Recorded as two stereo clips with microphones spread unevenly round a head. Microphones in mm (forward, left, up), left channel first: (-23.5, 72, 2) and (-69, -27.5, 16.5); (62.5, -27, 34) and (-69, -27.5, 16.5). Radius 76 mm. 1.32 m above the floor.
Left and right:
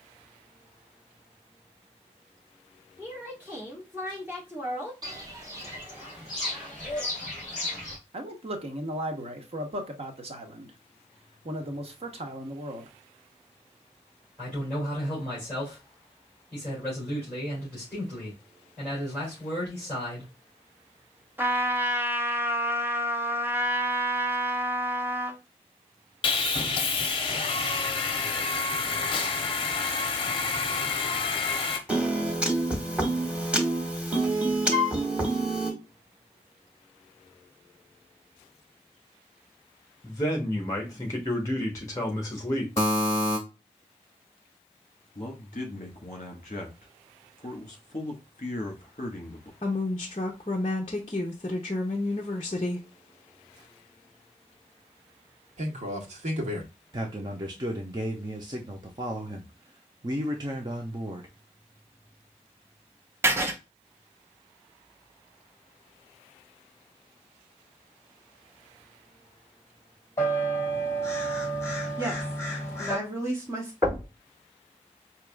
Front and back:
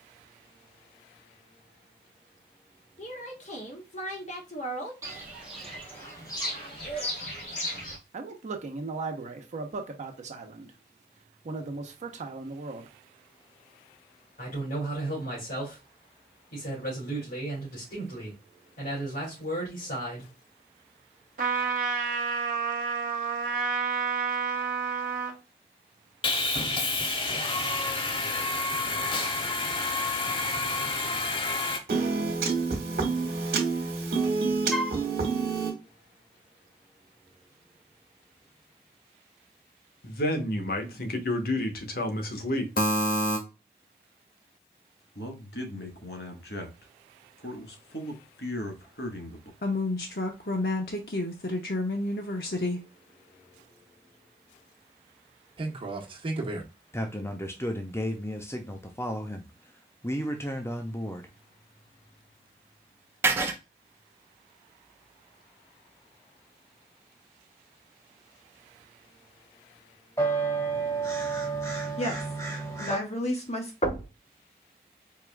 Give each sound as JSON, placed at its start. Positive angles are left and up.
{"t": 3.0, "sound": "a woman speaking", "azimuth_deg": -35, "distance_m": 1.4}
{"t": 5.0, "sound": "footsteps", "azimuth_deg": -110, "distance_m": 1.6}
{"t": 8.1, "sound": "a man speaking", "azimuth_deg": -145, "distance_m": 1.0}
{"t": 14.4, "sound": "a man speaking", "azimuth_deg": -20, "distance_m": 2.5}
{"t": 21.4, "sound": "a trumpet", "azimuth_deg": -175, "distance_m": 0.9}
{"t": 26.2, "sound": "sawing", "azimuth_deg": 50, "distance_m": 0.6}
{"t": 31.9, "sound": "a piano", "azimuth_deg": 175, "distance_m": 1.3}
{"t": 34.7, "sound": "a flute", "azimuth_deg": -95, "distance_m": 0.6}
{"t": 40.0, "sound": "a man speaking", "azimuth_deg": -5, "distance_m": 1.0}
{"t": 42.8, "sound": "a buzzer", "azimuth_deg": -5, "distance_m": 1.4}
{"t": 45.1, "sound": "a man speaking", "azimuth_deg": 15, "distance_m": 1.4}
{"t": 49.6, "sound": "a woman speaking", "azimuth_deg": 10, "distance_m": 0.5}
{"t": 55.6, "sound": "a man speaking", "azimuth_deg": -130, "distance_m": 1.3}
{"t": 56.9, "sound": "a man speaking", "azimuth_deg": -70, "distance_m": 0.6}
{"t": 63.2, "sound": "writing", "azimuth_deg": -110, "distance_m": 0.5}
{"t": 70.2, "sound": "a bell", "azimuth_deg": 10, "distance_m": 1.1}
{"t": 72.0, "sound": "a woman speaking", "azimuth_deg": -40, "distance_m": 0.9}
{"t": 73.8, "sound": "knocking", "azimuth_deg": -35, "distance_m": 3.5}